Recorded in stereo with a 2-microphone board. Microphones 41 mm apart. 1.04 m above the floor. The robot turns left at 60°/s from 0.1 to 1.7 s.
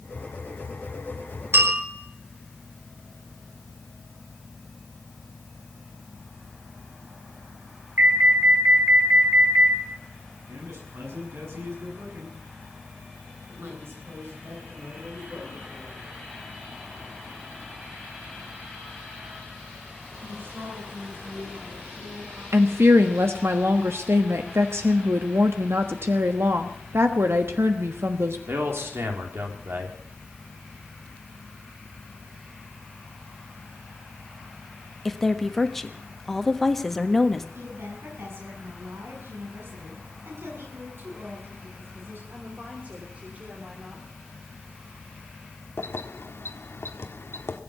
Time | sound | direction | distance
1.5 | a bell | 75° right (ahead or behind) | 5 m
8.0 | an alarm | 70° right (ahead or behind) | 4.5 m
10.5 | a man speaking | 80° right | 8 m
13.5 | a woman speaking | 75° right (ahead or behind) | 8.5 m
20.2 | a man speaking | 65° right (ahead or behind) | 7.5 m
22.5 | a woman speaking | 80° right | 1.2 m
28.5 | a man speaking | 75° right (ahead or behind) | 3.5 m
35.0 | a woman speaking | 10° left (ahead or behind) | 1.4 m
37.5 | a woman speaking | 70° right (ahead or behind) | 8 m
42.3 | a woman speaking | 35° right (ahead or behind) | 3.5 m
45.8 | keys jangling | 80° left | 1.5 m